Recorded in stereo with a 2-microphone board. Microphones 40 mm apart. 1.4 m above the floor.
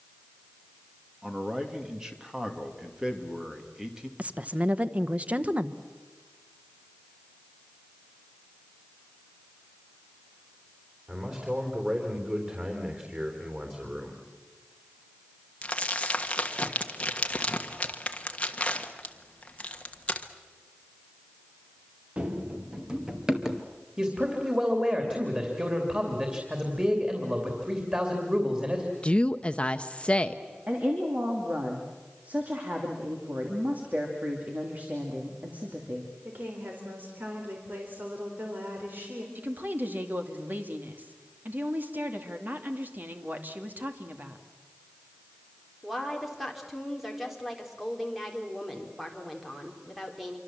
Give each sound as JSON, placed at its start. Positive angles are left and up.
{"t": 1.2, "sound": "a man speaking", "side_deg": -15, "distance_m": 2.5}
{"t": 4.2, "sound": "a woman speaking", "side_deg": -35, "distance_m": 0.9}
{"t": 11.1, "sound": "a man speaking", "side_deg": -35, "distance_m": 3.5}
{"t": 15.6, "sound": "crumpling", "side_deg": 30, "distance_m": 1.4}
{"t": 22.2, "sound": "running footsteps", "side_deg": -30, "distance_m": 2.0}
{"t": 24.0, "sound": "a man speaking", "side_deg": -25, "distance_m": 3.0}
{"t": 29.0, "sound": "a woman speaking", "side_deg": 30, "distance_m": 0.6}
{"t": 30.7, "sound": "a woman speaking", "side_deg": -40, "distance_m": 2.5}
{"t": 36.2, "sound": "a woman speaking", "side_deg": -55, "distance_m": 4.0}
{"t": 39.4, "sound": "a woman speaking", "side_deg": -50, "distance_m": 2.0}
{"t": 45.8, "sound": "a woman speaking", "side_deg": -5, "distance_m": 3.5}